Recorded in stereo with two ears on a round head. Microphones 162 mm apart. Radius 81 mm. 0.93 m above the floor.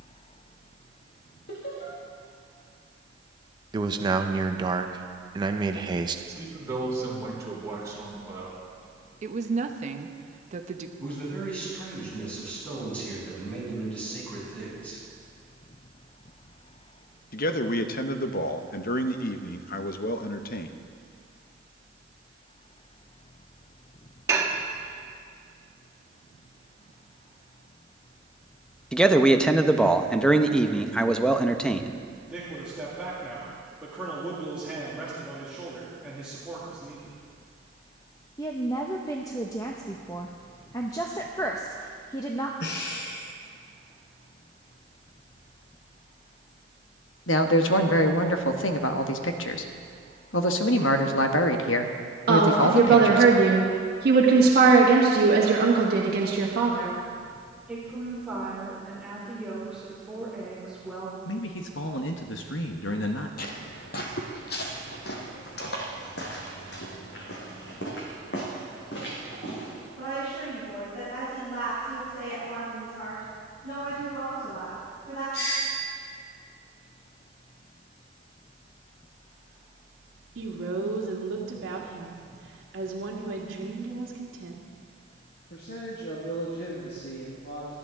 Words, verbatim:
It was now near dark, and I made haste. Even though some went to a black stone pile. It was nothing that the... It was the very strangeness of stones here that made them into sacred things. Together we attended the ball, and during the evening I was well entertained. Together we attended the ball, and during the evening I was well entertained. Dick would have stepped back now, but Colonel Woodville's hand rested on his shoulder, and his support was needed. He had never been to a dance before, and just at first, he did not... Now, there's one very wonderful thing about all these pictures. Although so many martyrs lie buried here, oh, if your brother heard you, he would conspire against you as your uncle did against your father. Take from the fire and add the yolks of four eggs well... Maybe he's fallen into the stream during the night. But I assure you, boys, that as he laughs, he will say at once in his heart, no, my people also laugh, for that... He rose and looked about him, as one who had dreamed and was content. Percentage of relativity ought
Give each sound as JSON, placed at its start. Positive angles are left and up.
{"t": 1.5, "sound": "laughter", "side_deg": 60, "distance_m": 2.0}
{"t": 3.7, "sound": "a man speaking", "side_deg": -25, "distance_m": 0.7}
{"t": 6.3, "sound": "a man speaking", "side_deg": -20, "distance_m": 3.5}
{"t": 9.2, "sound": "a woman speaking", "side_deg": -40, "distance_m": 0.9}
{"t": 11.0, "sound": "a man speaking", "side_deg": 10, "distance_m": 6.5}
{"t": 17.3, "sound": "a man speaking", "side_deg": 55, "distance_m": 0.8}
{"t": 24.3, "sound": "dishes clattering", "side_deg": -15, "distance_m": 1.1}
{"t": 28.9, "sound": "a man speaking", "side_deg": 5, "distance_m": 0.7}
{"t": 32.3, "sound": "a man speaking", "side_deg": -5, "distance_m": 2.0}
{"t": 38.4, "sound": "a woman speaking", "side_deg": 20, "distance_m": 0.7}
{"t": 42.6, "sound": "breathing", "side_deg": 65, "distance_m": 1.7}
{"t": 47.3, "sound": "a man speaking", "side_deg": 75, "distance_m": 1.0}
{"t": 52.3, "sound": "a woman speaking", "side_deg": -60, "distance_m": 1.6}
{"t": 57.7, "sound": "a woman speaking", "side_deg": -5, "distance_m": 3.0}
{"t": 61.2, "sound": "a man speaking", "side_deg": 70, "distance_m": 0.8}
{"t": 63.4, "sound": "footsteps", "side_deg": 55, "distance_m": 1.5}
{"t": 70.0, "sound": "a woman speaking", "side_deg": 40, "distance_m": 6.5}
{"t": 75.3, "sound": "a doorbell", "side_deg": 60, "distance_m": 4.5}
{"t": 80.3, "sound": "a woman speaking", "side_deg": -75, "distance_m": 1.7}
{"t": 85.5, "sound": "a man speaking", "side_deg": 60, "distance_m": 1.7}